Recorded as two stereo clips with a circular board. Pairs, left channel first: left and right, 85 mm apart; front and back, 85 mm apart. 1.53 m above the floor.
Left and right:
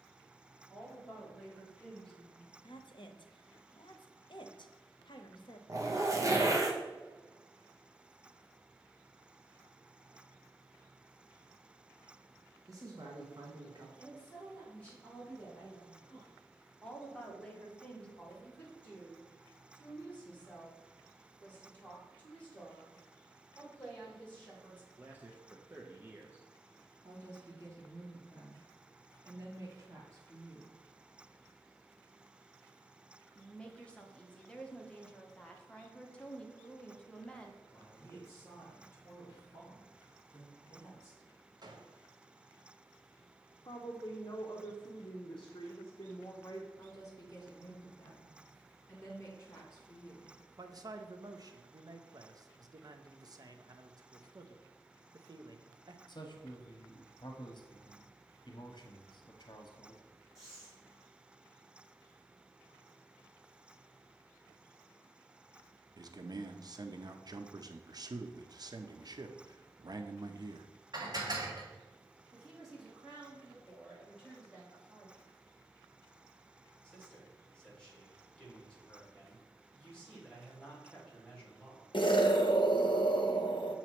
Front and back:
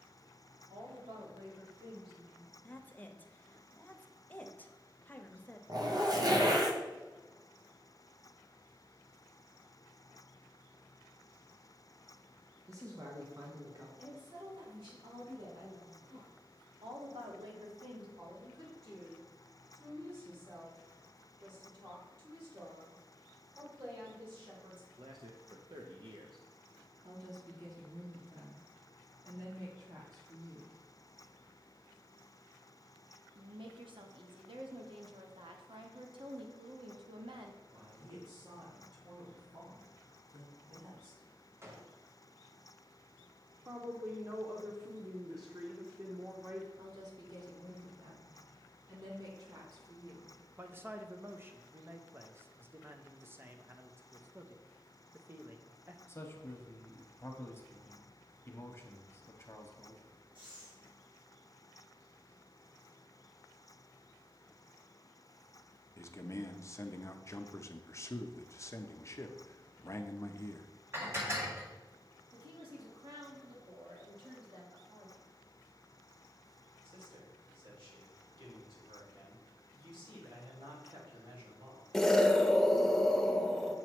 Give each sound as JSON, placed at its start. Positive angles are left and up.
{"t": 0.7, "sound": "a woman speaking", "azimuth_deg": 175, "distance_m": 1.8}
{"t": 2.6, "sound": "a woman speaking", "azimuth_deg": 65, "distance_m": 0.6}
{"t": 5.7, "sound": "a zipper", "azimuth_deg": -140, "distance_m": 0.8}
{"t": 12.7, "sound": "a man speaking", "azimuth_deg": -135, "distance_m": 1.0}
{"t": 14.0, "sound": "a woman speaking", "azimuth_deg": 165, "distance_m": 2.5}
{"t": 16.8, "sound": "a woman speaking", "azimuth_deg": 170, "distance_m": 1.4}
{"t": 18.2, "sound": "a woman speaking", "azimuth_deg": 165, "distance_m": 2.5}
{"t": 25.0, "sound": "a man speaking", "azimuth_deg": -160, "distance_m": 0.6}
{"t": 27.0, "sound": "a woman speaking", "azimuth_deg": -145, "distance_m": 2.5}
{"t": 33.4, "sound": "a woman speaking", "azimuth_deg": 170, "distance_m": 0.9}
{"t": 37.7, "sound": "a man speaking", "azimuth_deg": 155, "distance_m": 3.0}
{"t": 41.6, "sound": "a gunshot", "azimuth_deg": -125, "distance_m": 0.8}
{"t": 43.6, "sound": "a woman speaking", "azimuth_deg": 130, "distance_m": 0.7}
{"t": 46.8, "sound": "a woman speaking", "azimuth_deg": 150, "distance_m": 2.5}
{"t": 50.6, "sound": "a man speaking", "azimuth_deg": -120, "distance_m": 0.6}
{"t": 56.1, "sound": "a man speaking", "azimuth_deg": 55, "distance_m": 0.7}
{"t": 60.4, "sound": "breathing", "azimuth_deg": -175, "distance_m": 2.0}
{"t": 66.0, "sound": "a man speaking", "azimuth_deg": -55, "distance_m": 0.5}
{"t": 70.9, "sound": "dishes clattering", "azimuth_deg": -125, "distance_m": 2.0}
{"t": 72.3, "sound": "a woman speaking", "azimuth_deg": -175, "distance_m": 2.5}
{"t": 76.8, "sound": "a man speaking", "azimuth_deg": 170, "distance_m": 2.5}
{"t": 81.9, "sound": "an explosion", "azimuth_deg": 85, "distance_m": 0.6}